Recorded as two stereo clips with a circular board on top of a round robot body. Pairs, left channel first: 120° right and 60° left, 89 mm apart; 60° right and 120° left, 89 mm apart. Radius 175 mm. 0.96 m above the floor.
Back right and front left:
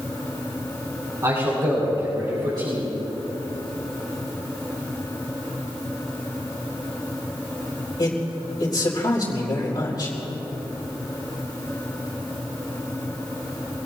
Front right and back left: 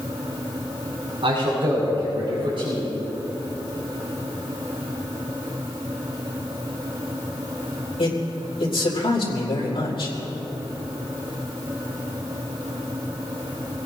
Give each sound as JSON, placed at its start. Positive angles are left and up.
{"t": 1.2, "sound": "a man speaking", "azimuth_deg": 110, "distance_m": 6.0}
{"t": 8.0, "sound": "a man speaking", "azimuth_deg": -70, "distance_m": 4.0}